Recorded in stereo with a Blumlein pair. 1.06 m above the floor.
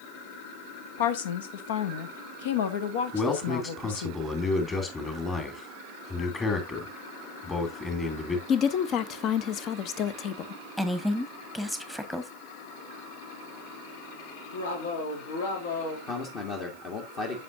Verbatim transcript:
Parsons, the farmer, came over to watch Wealth makes possible pursuit. a new adjustment of life, a new character, both in the individual. He did in fact find his father still at table. Anything? Guessed Freckles. Bravo, bravo. Promised my mother I won't fight again.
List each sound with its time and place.
1.0 s a woman speaking: 55° left, 1.2 m
3.1 s a man speaking: 20° left, 3 m
8.5 s a woman speaking: 30° left, 0.9 m
10.8 s a woman speaking: 5° left, 1.4 m
14.5 s a woman speaking: 60° left, 2.5 m
16.1 s a man speaking: 30° left, 1.8 m